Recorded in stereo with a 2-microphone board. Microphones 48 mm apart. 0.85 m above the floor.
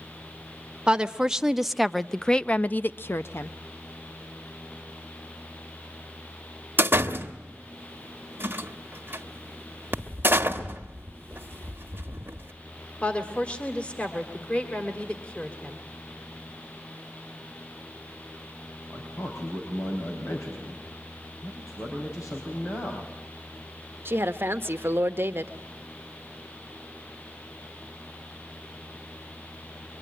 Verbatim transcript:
Father fortunately discovered the great remedy that cured him. Father fortunately discovered the great remedy that cured him. I thought you wouldn't mind my mentioning, but it's running into something now. She had a fancy for Lord David.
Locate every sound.
0.9 s a woman speaking: 15° right (ahead or behind), 1.1 m; by 3.5 s 60° left (ahead or behind), 0.7 m
6.8 s a door slam: 50° right (ahead or behind), 1.3 m
13.0 s a woman speaking: 25° left (ahead or behind), 2 m
18.9 s a man speaking: 85° left, 5 m
24.1 s a woman speaking: 50° right (ahead or behind), 1.2 m